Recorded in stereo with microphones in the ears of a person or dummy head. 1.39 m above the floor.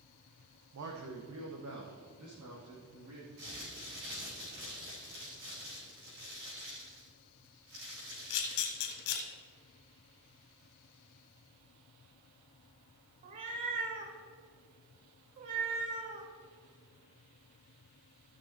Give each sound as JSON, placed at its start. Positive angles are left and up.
{"t": 0.7, "sound": "a man speaking", "side_deg": -75, "distance_m": 1.1}
{"t": 3.4, "sound": "crumpling", "side_deg": -60, "distance_m": 3.5}
{"t": 8.3, "sound": "a camera shutter", "side_deg": 70, "distance_m": 2.0}
{"t": 13.2, "sound": "a cat meowing", "side_deg": -35, "distance_m": 1.3}